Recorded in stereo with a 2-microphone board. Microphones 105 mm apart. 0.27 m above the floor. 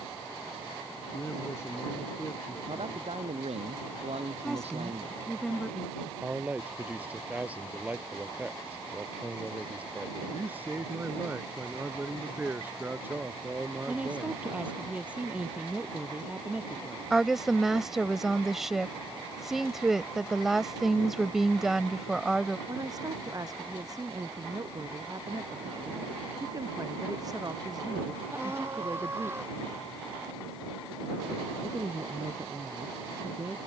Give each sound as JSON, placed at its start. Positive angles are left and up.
{"t": 1.1, "sound": "a man speaking", "side_deg": 25}
{"t": 2.7, "sound": "a man speaking", "side_deg": -75}
{"t": 4.4, "sound": "a woman speaking", "side_deg": 5}
{"t": 6.2, "sound": "a man speaking", "side_deg": -15}
{"t": 10.3, "sound": "a man speaking", "side_deg": -15}
{"t": 13.9, "sound": "a woman speaking", "side_deg": -10}
{"t": 17.1, "sound": "a woman speaking", "side_deg": -5}
{"t": 22.7, "sound": "a woman speaking", "side_deg": -35}
{"t": 28.3, "sound": "a scream", "side_deg": -20}
{"t": 31.6, "sound": "a woman speaking", "side_deg": -35}